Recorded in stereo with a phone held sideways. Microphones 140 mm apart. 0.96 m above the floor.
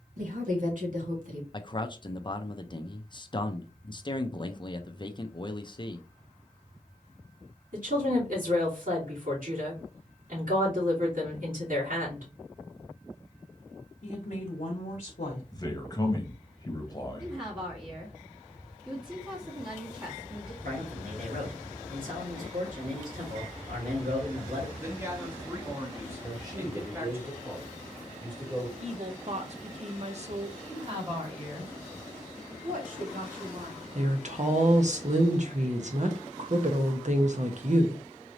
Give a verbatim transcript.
They hardly ventured to hope that he... I crouched in the bottom of the dinghy, stunned, and staring blankly at the vacant, oily sea. The children of Israel fled before Judah, and God delivered them into their hand. He had made one more splice. They are coming, he replied. You have our ear. You would seek us something on your chest. Triumphantly they wrote. In Solomon's porch and in his temple, our men wrote in the blood. Then gathered three oranges, and shaved it back to the cloak. Used to go, evil thoughts became my soul. You have our ear. What should not you like? They are tall, slim trees, not crooked old things like you.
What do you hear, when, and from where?
0.2 s a woman speaking: 70° right (ahead or behind), 1.4 m
1.5 s a man speaking: 35° left (ahead or behind), 0.5 m
7.7 s a woman speaking: 80° right, 2.5 m
14.0 s a woman speaking: 60° left (ahead or behind), 1.1 m
15.5 s a man speaking: 25° left (ahead or behind), 1.1 m
17.2 s a woman speaking: 30° right (ahead or behind), 1.3 m
20.6 s a man speaking: 75° right (ahead or behind), 2.0 m
24.8 s a man speaking: 15° right (ahead or behind), 1.2 m
26.2 s a man speaking: 30° right (ahead or behind), 1.4 m
28.8 s a woman speaking: 50° right (ahead or behind), 0.7 m
30.7 s a woman speaking: 35° right (ahead or behind), 2 m
32.6 s a woman speaking: 65° right (ahead or behind), 2.0 m
34.0 s a woman speaking: 55° right (ahead or behind), 0.8 m